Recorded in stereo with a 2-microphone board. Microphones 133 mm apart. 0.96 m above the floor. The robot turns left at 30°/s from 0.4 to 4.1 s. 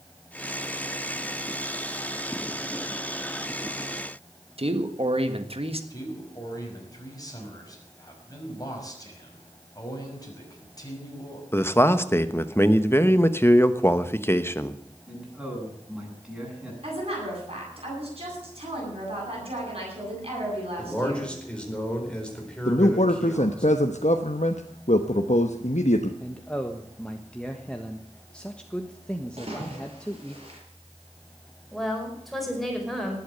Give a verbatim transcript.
Two or even three two or even three summers have been lost to him owing to the continual. This last statement may need very material qualification. And oh, my dear Hen. As a matter of fact, I was just telling her about that dragon I killed in Araby last year. The largest year. Is known as the Pyramid. The new workers and peasants government will propose immediately. And oh, my dear Helen, such good things as I had to eat. Well, 'twas his native home.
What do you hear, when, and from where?
4.6 s a man speaking: 50° right (ahead or behind), 1.7 m
5.9 s a man speaking: 30° left (ahead or behind), 5.5 m
11.5 s a man speaking: 20° left (ahead or behind), 1.1 m
15.1 s a man speaking: 5° right (ahead or behind), 8 m
16.8 s a woman speaking: 50° right (ahead or behind), 10 m
20.8 s a man speaking: 10° left (ahead or behind), 4.5 m
22.6 s a man speaking: 70° left (ahead or behind), 1.0 m
26.2 s a man speaking: 10° left (ahead or behind), 1.2 m
29.4 s a splash: 50° right (ahead or behind), 6.5 m
31.7 s a woman speaking: centre (ahead or behind), 5 m